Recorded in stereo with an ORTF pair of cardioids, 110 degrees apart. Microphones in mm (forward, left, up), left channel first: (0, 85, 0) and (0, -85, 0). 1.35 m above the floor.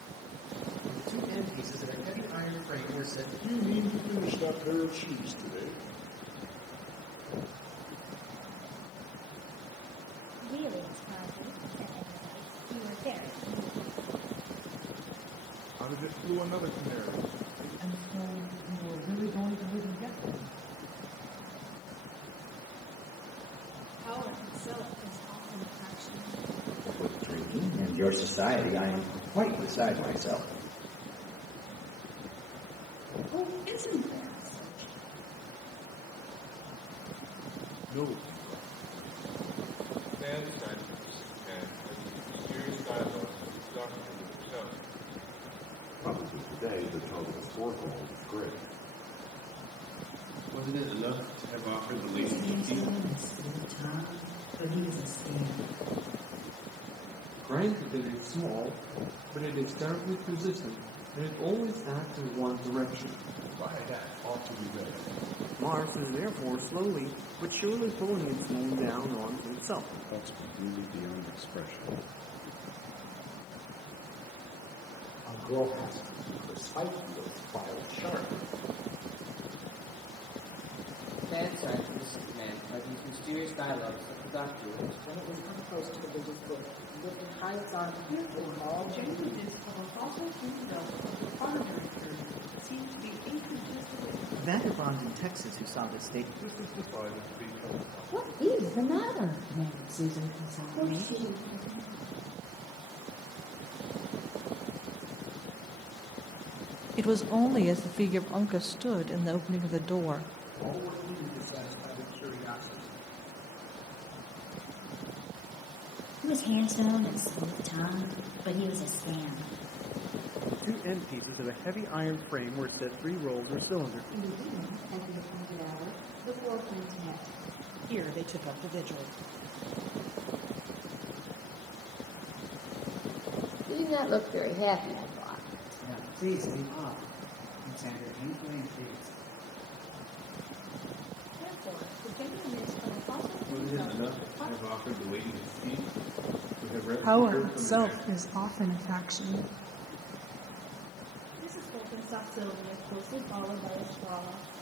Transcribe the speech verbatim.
With two end pieces and a heavy iron frame were said, "You need to finish that pair of shoes today." "Really, Miss Crosby," said Edna, "you were very sweet." Out of it flew another canary. "And so you were really going to live and get them?" "Power itself is often attraction." "With drinking and your society, I am quite beside myself." "Oh, isn't there such?" "No." Stand silent and a serious dialogue with Doctor himself. Probably today the tone of the scorecard is great. Wasn't it enough to have offered the lady tea? Tom, but he was a scam. Granted, it is small, but it is terribly persistent, and it always acts in one direction. Why, that ought to be better. Mars is therefore slowly but surely pulling its moon down onto itself. That's completely beyond expression. A girl has to keep her sight fields filed sharp. Stand silent, Missus Man, by these mysterious dialogues of the doctor, when it was come close to the biggest book, looking high its arm, fearful of all changes of a fossil kingdom of the Quaternary period seemed to be incontestable. Vagabond in Texas who saw this state. "What is the matter?" demanded Susan consolingly. It was only as the figure of Unca stood in the opening of the door. All what needed to satisfy their curiosity. He was handsome and smooth-tongued, but he was a scam. Two end pieces of a heavy iron frame were set three rolls or cylinders. In the evening, at the appointed hour, the four friends met. Here they took up the vigil. He did not look very happy, I thought. Now, please leave off. Miss Andrews, painfully intrigued. Therefore, the genuineness of the fossil wasn't it enough to have offered the lady to see? Power itself is often attraction. Missus Fulton saw Sylvia, closely followed by Estrella,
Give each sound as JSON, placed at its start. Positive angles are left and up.
{"t": 0.9, "sound": "a man speaking", "azimuth_deg": -60, "distance_m": 3.5}
{"t": 3.4, "sound": "a man speaking", "azimuth_deg": 45, "distance_m": 2.5}
{"t": 10.4, "sound": "a woman speaking", "azimuth_deg": -45, "distance_m": 1.4}
{"t": 15.8, "sound": "a man speaking", "azimuth_deg": -65, "distance_m": 0.7}
{"t": 17.8, "sound": "a woman speaking", "azimuth_deg": -5, "distance_m": 5.5}
{"t": 24.0, "sound": "a woman speaking", "azimuth_deg": -5, "distance_m": 4.5}
{"t": 26.8, "sound": "a man speaking", "azimuth_deg": 15, "distance_m": 4.5}
{"t": 33.3, "sound": "a woman speaking", "azimuth_deg": 55, "distance_m": 3.0}
{"t": 37.9, "sound": "a man speaking", "azimuth_deg": 60, "distance_m": 0.6}
{"t": 40.1, "sound": "a man speaking", "azimuth_deg": 5, "distance_m": 5.5}
{"t": 46.0, "sound": "a man speaking", "azimuth_deg": 15, "distance_m": 3.0}
{"t": 50.5, "sound": "a man speaking", "azimuth_deg": -50, "distance_m": 2.5}
{"t": 52.1, "sound": "a woman speaking", "azimuth_deg": 60, "distance_m": 4.0}
{"t": 57.4, "sound": "a man speaking", "azimuth_deg": -15, "distance_m": 1.3}
{"t": 63.4, "sound": "a man speaking", "azimuth_deg": -35, "distance_m": 3.0}
{"t": 65.6, "sound": "a man speaking", "azimuth_deg": -15, "distance_m": 1.3}
{"t": 69.9, "sound": "a man speaking", "azimuth_deg": 70, "distance_m": 0.9}
{"t": 75.3, "sound": "a man speaking", "azimuth_deg": 25, "distance_m": 2.5}
{"t": 81.2, "sound": "a man speaking", "azimuth_deg": 25, "distance_m": 2.5}
{"t": 85.0, "sound": "a man speaking", "azimuth_deg": 35, "distance_m": 2.5}
{"t": 88.1, "sound": "a woman speaking", "azimuth_deg": 70, "distance_m": 2.5}
{"t": 94.4, "sound": "a man speaking", "azimuth_deg": -55, "distance_m": 1.1}
{"t": 96.4, "sound": "a man speaking", "azimuth_deg": 10, "distance_m": 5.0}
{"t": 98.1, "sound": "a woman speaking", "azimuth_deg": 5, "distance_m": 0.9}
{"t": 100.6, "sound": "a woman speaking", "azimuth_deg": -60, "distance_m": 3.0}
{"t": 107.0, "sound": "a woman speaking", "azimuth_deg": 0, "distance_m": 0.5}
{"t": 110.6, "sound": "a man speaking", "azimuth_deg": 40, "distance_m": 4.5}
{"t": 116.2, "sound": "a woman speaking", "azimuth_deg": 45, "distance_m": 1.8}
{"t": 120.4, "sound": "a man speaking", "azimuth_deg": 10, "distance_m": 0.6}
{"t": 124.1, "sound": "a woman speaking", "azimuth_deg": -70, "distance_m": 3.5}
{"t": 127.9, "sound": "a man speaking", "azimuth_deg": -40, "distance_m": 1.0}
{"t": 133.7, "sound": "a woman speaking", "azimuth_deg": 25, "distance_m": 1.1}
{"t": 135.7, "sound": "a man speaking", "azimuth_deg": 25, "distance_m": 2.5}
{"t": 141.4, "sound": "a woman speaking", "azimuth_deg": 25, "distance_m": 1.9}
{"t": 143.5, "sound": "a man speaking", "azimuth_deg": 15, "distance_m": 1.4}
{"t": 147.0, "sound": "a woman speaking", "azimuth_deg": -20, "distance_m": 0.9}
{"t": 151.4, "sound": "a woman speaking", "azimuth_deg": -40, "distance_m": 1.2}